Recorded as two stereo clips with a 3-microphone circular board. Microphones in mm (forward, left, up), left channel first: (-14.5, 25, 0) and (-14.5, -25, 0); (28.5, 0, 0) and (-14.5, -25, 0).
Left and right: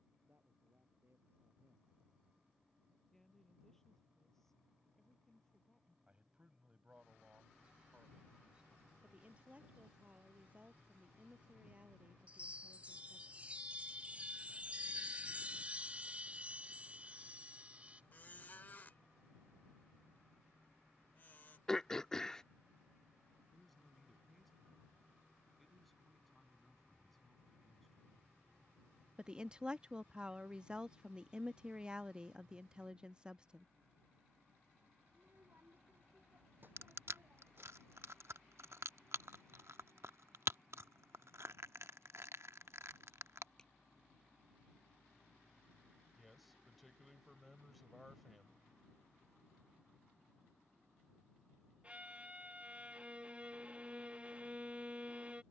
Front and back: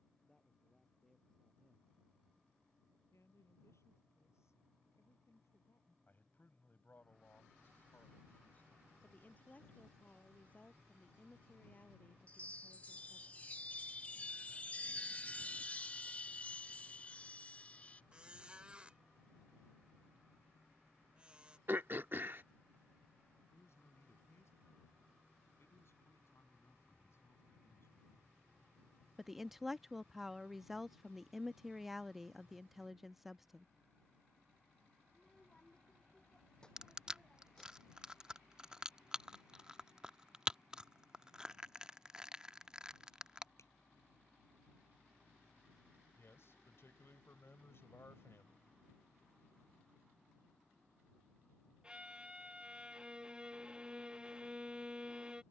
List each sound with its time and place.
0.3 s a woman speaking: 50° right
3.1 s a woman speaking: 5° left
6.1 s a man speaking: 20° right
9.0 s a woman speaking: 25° right
12.3 s a chime: 30° right
18.1 s a squeak: 140° left
21.7 s throat clearing: 170° left
23.5 s a man speaking: 5° left
29.2 s a woman speaking: 75° right
35.1 s a child speaking: 45° right
36.8 s crushing: 75° right
43.6 s a finger snap: 15° left
46.2 s a man speaking: straight ahead
51.8 s a violin: 110° right